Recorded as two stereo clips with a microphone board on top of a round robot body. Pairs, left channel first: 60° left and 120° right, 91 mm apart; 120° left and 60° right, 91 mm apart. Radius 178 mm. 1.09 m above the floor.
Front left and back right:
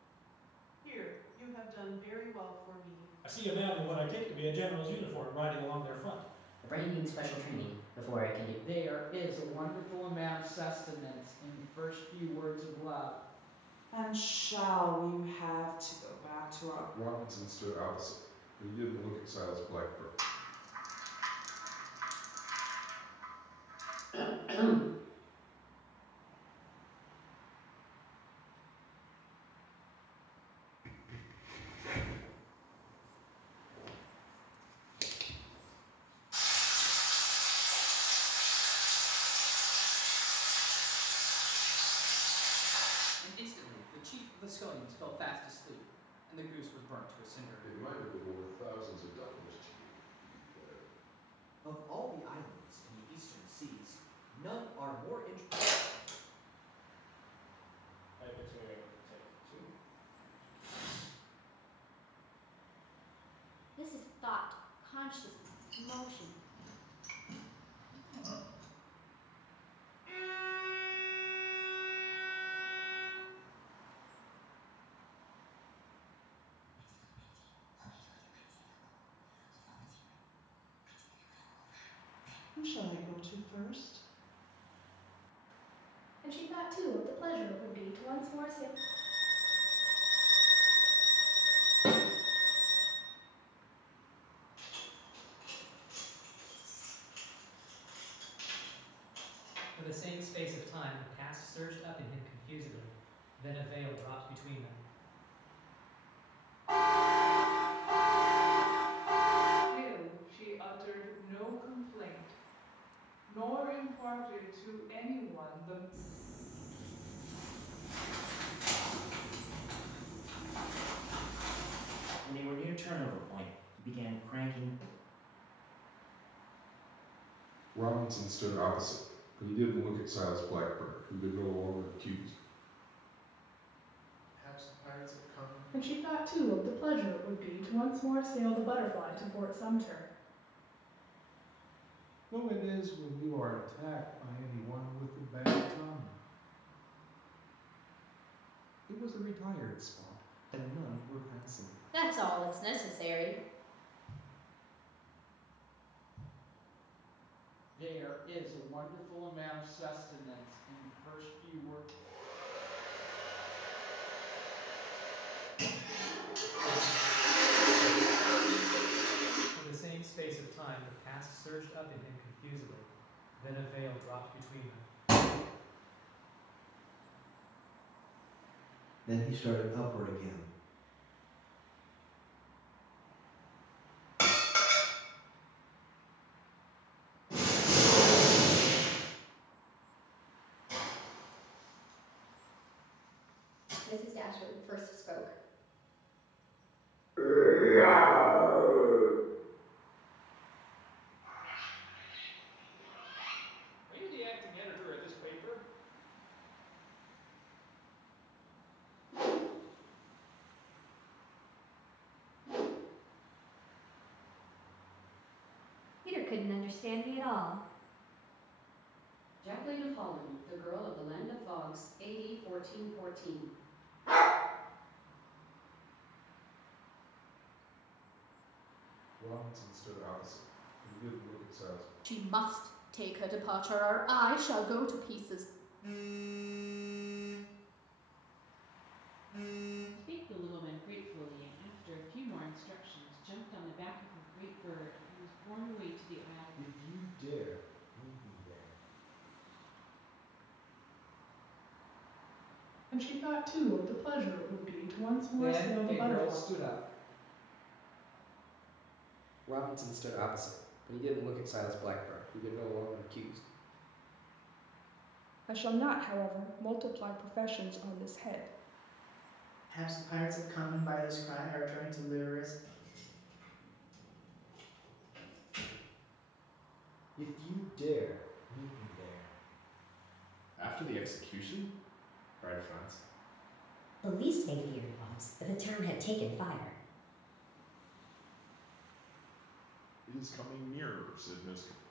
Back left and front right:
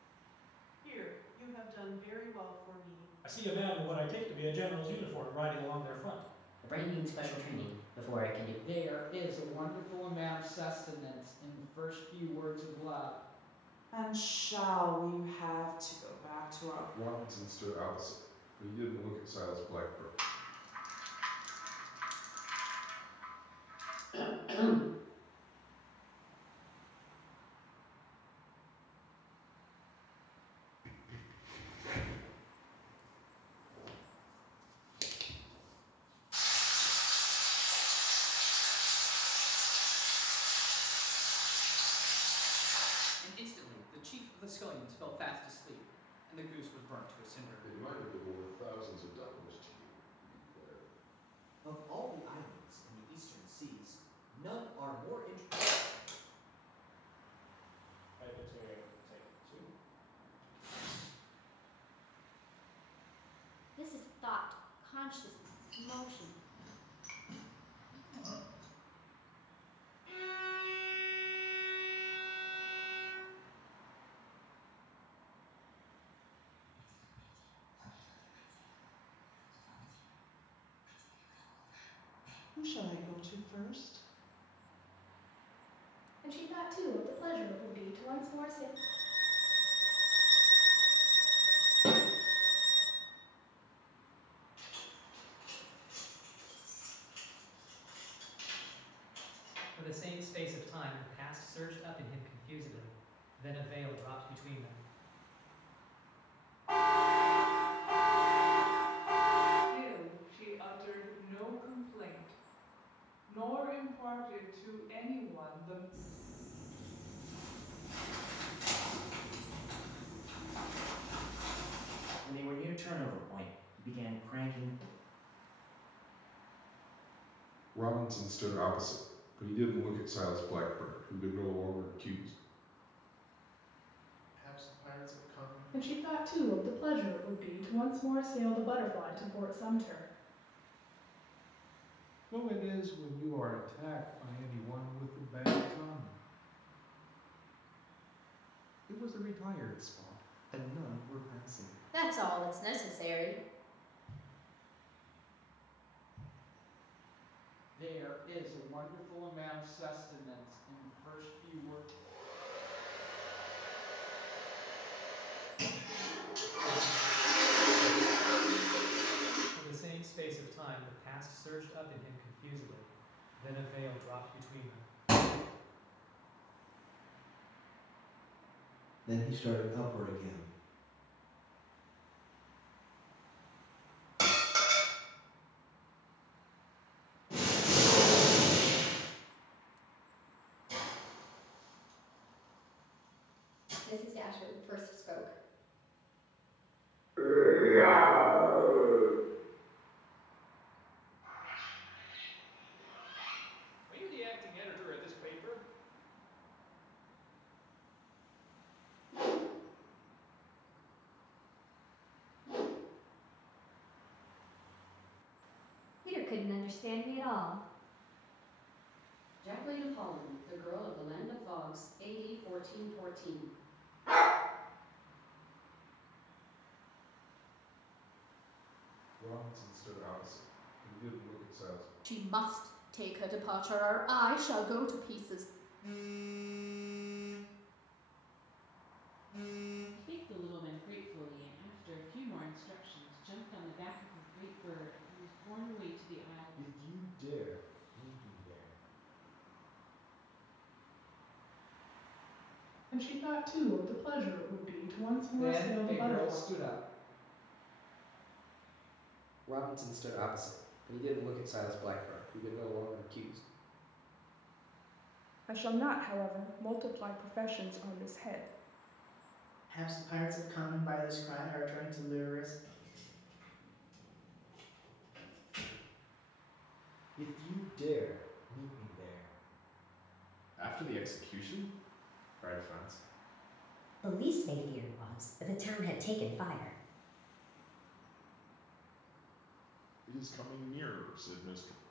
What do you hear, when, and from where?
0.8 s a woman speaking: 105° left, 1.7 m
3.2 s a man speaking: 70° left, 1.0 m
6.6 s a man speaking: 120° left, 1.0 m
8.6 s a woman speaking: 130° left, 0.6 m
13.9 s a woman speaking: 70° left, 0.6 m
16.9 s a man speaking: 90° left, 1.6 m
20.2 s a rattle: 130° right, 0.6 m
24.1 s a cough: 125° left, 1.1 m
30.9 s a crack: 75° right, 0.8 m
36.3 s frying: 105° left, 1.7 m
43.2 s a man speaking: 155° right, 1.1 m
47.6 s a man speaking: 110° left, 1.5 m
51.6 s a man speaking: 40° right, 0.5 m
55.5 s crumpling: 135° right, 1.3 m
58.2 s tearing paper: 75° left, 1.0 m
63.8 s a woman speaking: 90° left, 0.6 m
65.4 s chewing: 140° right, 0.7 m
70.1 s a violin: 125° left, 0.6 m
76.8 s whispering: 150° left, 1.4 m
82.6 s a woman speaking: 80° left, 0.7 m
86.2 s a woman speaking: 135° left, 1.8 m
88.8 s a violin: 170° left, 1.0 m
91.8 s a snare drum: 80° right, 0.7 m
94.6 s keys jangling: 110° left, 1.6 m
99.8 s a man speaking: 135° right, 1.1 m
106.7 s a buzzer: 175° right, 0.7 m
109.7 s a woman speaking: 110° left, 1.6 m
115.9 s crumpling: 155° left, 1.4 m
122.2 s a man speaking: 125° right, 1.0 m
124.8 s a snare drum: 120° left, 0.9 m
127.8 s a man speaking: 160° right, 1.0 m
134.4 s a man speaking: 120° left, 1.0 m
135.7 s a woman speaking: 130° left, 1.1 m
142.3 s a man speaking: 160° right, 1.0 m
145.5 s a snare drum: 130° left, 0.9 m
148.9 s a man speaking: 140° right, 0.6 m
151.9 s a woman speaking: 105° right, 0.8 m
154.1 s a thud: 35° left, 1.0 m
157.8 s a woman speaking: 70° left, 1.2 m
161.9 s a hair dryer: 145° left, 1.2 m
165.6 s a toilet flushing: 110° right, 0.8 m
169.6 s a man speaking: 5° right, 0.5 m
175.1 s a thud: 95° left, 1.0 m
179.1 s a man speaking: 135° left, 2.0 m
184.2 s dishes clattering: 10° right, 0.6 m
187.3 s an explosion: 105° left, 0.7 m
190.7 s a hiss: 50° right, 0.8 m
193.9 s a woman speaking: 115° left, 1.3 m
197.2 s a scream: 5° left, 0.5 m
201.2 s a bird: 85° left, 1.8 m
203.9 s a man speaking: 80° left, 0.9 m
209.1 s a whoosh: 130° left, 1.6 m
212.5 s a whoosh: 155° left, 0.7 m
216.1 s a woman speaking: 170° left, 0.8 m
219.4 s a woman speaking: 90° left, 1.8 m
224.1 s a dog barking: 35° left, 0.6 m
229.2 s a man speaking: 170° right, 1.2 m
232.1 s a woman speaking: 90° right, 0.6 m
235.8 s a phone buzzing: 130° left, 2.0 m
239.9 s a woman speaking: 85° left, 1.6 m
246.6 s a man speaking: 80° left, 1.3 m
252.9 s a woman speaking: 150° left, 1.4 m
255.4 s a woman speaking: 75° left, 0.9 m
259.5 s a man speaking: 95° right, 0.5 m
265.5 s a woman speaking: 125° right, 0.5 m
269.7 s a man speaking: 105° left, 1.4 m
272.6 s keys jangling: 150° right, 0.7 m
277.2 s a man speaking: 90° left, 0.9 m
280.6 s a man speaking: 80° left, 1.3 m
284.0 s a woman speaking: 55° left, 0.8 m
290.1 s a man speaking: 110° left, 0.5 m